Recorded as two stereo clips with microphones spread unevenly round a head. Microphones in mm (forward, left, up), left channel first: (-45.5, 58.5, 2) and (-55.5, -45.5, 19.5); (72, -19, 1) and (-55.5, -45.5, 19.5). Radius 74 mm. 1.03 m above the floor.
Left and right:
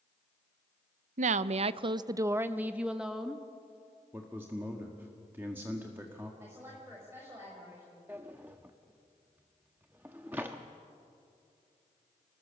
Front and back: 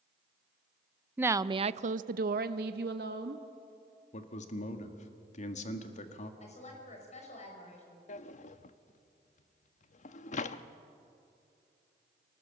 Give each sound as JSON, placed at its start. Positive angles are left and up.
{"t": 1.2, "sound": "a woman speaking", "azimuth_deg": -90, "distance_m": 0.6}
{"t": 4.1, "sound": "a man speaking", "azimuth_deg": -15, "distance_m": 1.6}
{"t": 6.4, "sound": "a woman speaking", "azimuth_deg": -20, "distance_m": 6.0}
{"t": 8.1, "sound": "a drawer", "azimuth_deg": -20, "distance_m": 0.8}